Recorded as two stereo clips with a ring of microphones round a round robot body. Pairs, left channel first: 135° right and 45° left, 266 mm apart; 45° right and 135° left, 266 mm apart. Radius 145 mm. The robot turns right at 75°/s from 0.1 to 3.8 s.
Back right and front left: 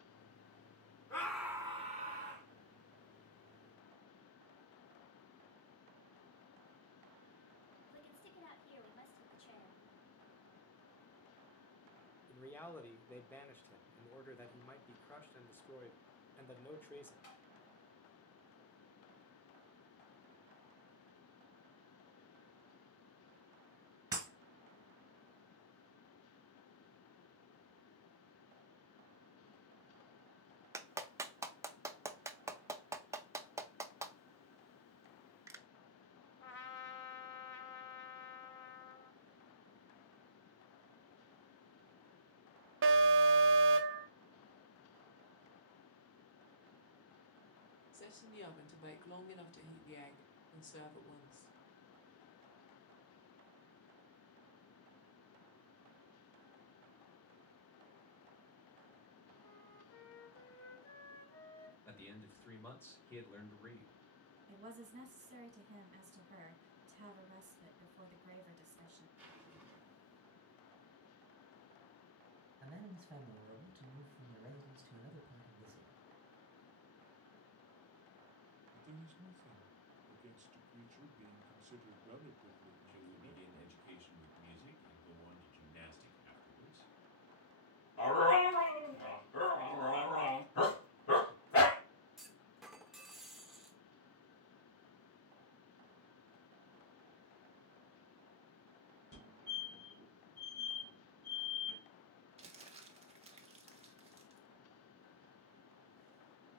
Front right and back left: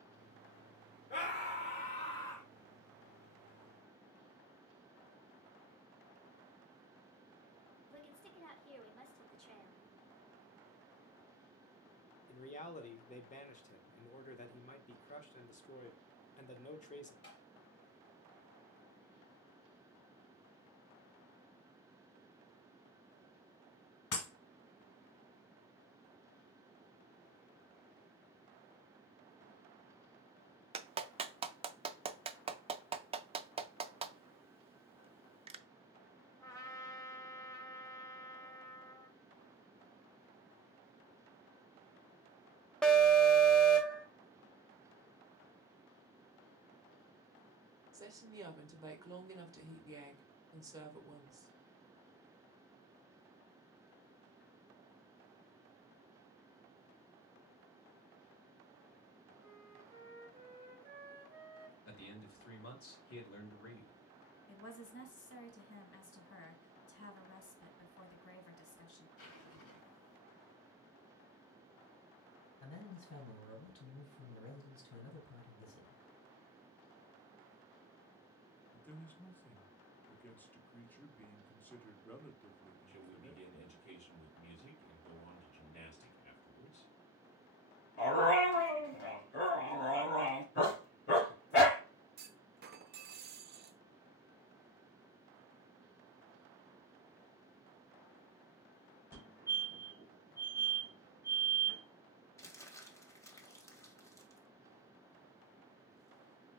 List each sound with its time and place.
1.1 s a scream: 55° right, 1.6 m; by 2.5 s 45° left, 1.6 m
7.9 s a woman speaking: 130° right, 1.7 m
12.3 s a man speaking: 60° right, 0.8 m
17.2 s tapping: 115° right, 3 m
24.1 s breaking glass: 30° right, 2 m
30.7 s a clap: 110° left, 0.6 m
36.4 s a trumpet: 120° right, 1.1 m
42.8 s an alarm: 40° left, 0.8 m
47.9 s a woman speaking: 155° right, 1.3 m
59.4 s a flute: 155° right, 2.5 m
61.9 s a man speaking: 55° right, 1.7 m
64.5 s a woman speaking: 15° right, 1.8 m
69.2 s a zipper: 40° right, 1.9 m
72.6 s a man speaking: 40° right, 2 m
78.7 s a man speaking: 30° left, 0.9 m
82.9 s a man speaking: 105° right, 2.5 m
88.0 s a dog barking: 95° right, 2.5 m
92.2 s a clunk: 135° left, 0.7 m
99.1 s a fire alarm: 145° right, 3 m
102.4 s crumpling: 20° left, 1.1 m